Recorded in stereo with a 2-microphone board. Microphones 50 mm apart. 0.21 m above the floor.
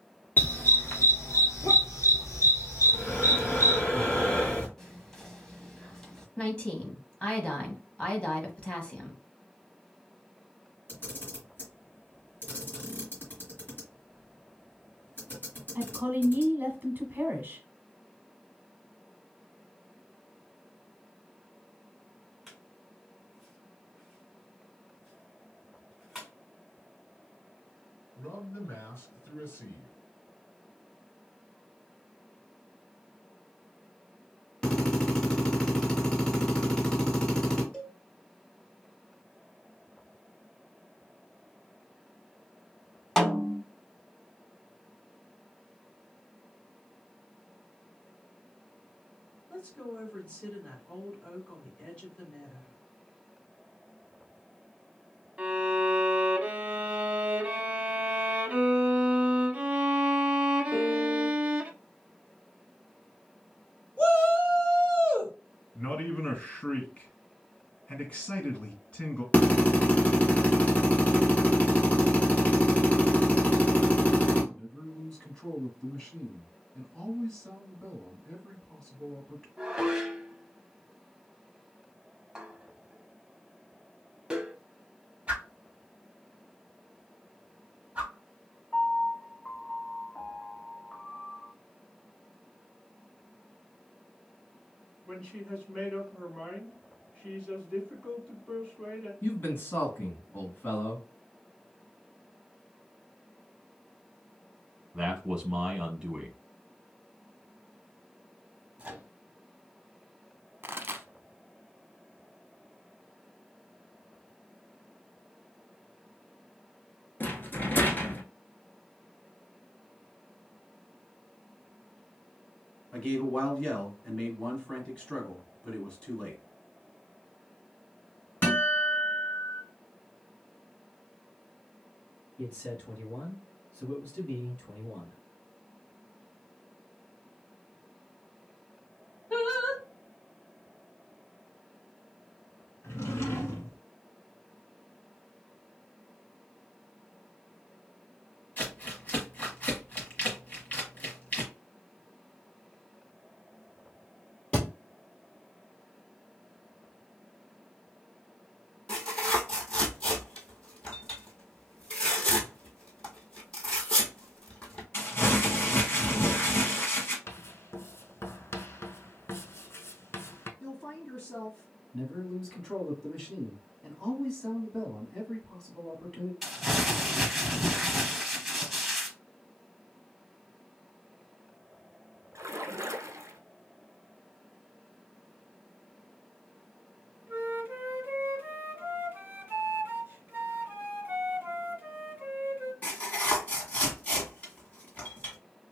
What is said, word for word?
nineteen. Iodine, iodide of potassium. At Coligny left them to perish. Rub the mask through a sieve. Let's go over and sit in that old oak on the edge of the meadow. Woo! Not even a shriek. And excitedly tingle. Never lose control of the machine. And always sound the bell on every possible opportunity. When she has made up her mind, she is as difficult to persuade as... You've been sulking, old fellow. That was my undoing. I gave a wild yell and made one frantic struggle, but it was too late. He had said twenty-one, so it was to be twenty-one. Yourself. Never lose control of the machine, and always sound the bell on every possible opportunity.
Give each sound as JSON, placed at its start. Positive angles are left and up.
{"t": 0.4, "sound": "a dog barking", "side_deg": 35, "distance_m": 1.2}
{"t": 2.8, "sound": "breathing", "side_deg": 25, "distance_m": 2.0}
{"t": 4.8, "sound": "whispering", "side_deg": 10, "distance_m": 1.0}
{"t": 6.4, "sound": "a woman speaking", "side_deg": 25, "distance_m": 1.0}
{"t": 10.9, "sound": "a camera shutter", "side_deg": 35, "distance_m": 1.8}
{"t": 15.8, "sound": "a woman speaking", "side_deg": -35, "distance_m": 1.3}
{"t": 22.5, "sound": "a squeak", "side_deg": 0, "distance_m": 1.6}
{"t": 28.2, "sound": "a man speaking", "side_deg": 50, "distance_m": 2.0}
{"t": 34.6, "sound": "a drill", "side_deg": 15, "distance_m": 1.6}
{"t": 37.7, "sound": "a cowbell", "side_deg": 15, "distance_m": 1.2}
{"t": 43.2, "sound": "a snare drum", "side_deg": 5, "distance_m": 0.7}
{"t": 49.5, "sound": "a woman speaking", "side_deg": 20, "distance_m": 1.7}
{"t": 55.4, "sound": "a violin", "side_deg": -25, "distance_m": 0.5}
{"t": 60.7, "sound": "a piano", "side_deg": 45, "distance_m": 0.6}
{"t": 64.0, "sound": "a shout", "side_deg": 25, "distance_m": 1.9}
{"t": 65.8, "sound": "a man speaking", "side_deg": 20, "distance_m": 2.0}
{"t": 69.3, "sound": "a drill", "side_deg": 30, "distance_m": 1.3}
{"t": 74.5, "sound": "a man speaking", "side_deg": 10, "distance_m": 1.7}
{"t": 79.6, "sound": "dishes clattering", "side_deg": -15, "distance_m": 0.6}
{"t": 85.3, "sound": "a whoosh", "side_deg": -25, "distance_m": 0.9}
{"t": 88.7, "sound": "a piano", "side_deg": 15, "distance_m": 0.9}
{"t": 95.1, "sound": "a woman speaking", "side_deg": 15, "distance_m": 1.8}
{"t": 99.2, "sound": "a man speaking", "side_deg": 45, "distance_m": 2.0}
{"t": 104.9, "sound": "a man speaking", "side_deg": -15, "distance_m": 1.2}
{"t": 108.8, "sound": "a microwave", "side_deg": -25, "distance_m": 0.8}
{"t": 110.6, "sound": "a pop", "side_deg": -45, "distance_m": 0.5}
{"t": 117.2, "sound": "a rattle", "side_deg": 40, "distance_m": 0.8}
{"t": 122.9, "sound": "a man speaking", "side_deg": 15, "distance_m": 1.2}
{"t": 128.4, "sound": "a guitar", "side_deg": 40, "distance_m": 2.5}
{"t": 132.4, "sound": "a man speaking", "side_deg": 25, "distance_m": 1.7}
{"t": 139.3, "sound": "singing", "side_deg": 20, "distance_m": 1.0}
{"t": 142.8, "sound": "a drawer", "side_deg": 60, "distance_m": 1.2}
{"t": 148.6, "sound": "crumpling", "side_deg": 35, "distance_m": 1.4}
{"t": 154.5, "sound": "a thud", "side_deg": 20, "distance_m": 1.4}
{"t": 158.9, "sound": "tearing paper", "side_deg": 25, "distance_m": 1.2}
{"t": 164.9, "sound": "crumpling", "side_deg": 50, "distance_m": 1.0}
{"t": 167.3, "sound": "writing", "side_deg": 55, "distance_m": 0.5}
{"t": 170.6, "sound": "a woman speaking", "side_deg": 25, "distance_m": 1.3}
{"t": 171.9, "sound": "a man speaking", "side_deg": 5, "distance_m": 1.9}
{"t": 176.4, "sound": "crumpling", "side_deg": -5, "distance_m": 0.9}
{"t": 182.3, "sound": "a splash", "side_deg": -80, "distance_m": 0.5}
{"t": 187.3, "sound": "a flute", "side_deg": -35, "distance_m": 1.7}
{"t": 192.8, "sound": "tearing paper", "side_deg": 30, "distance_m": 1.4}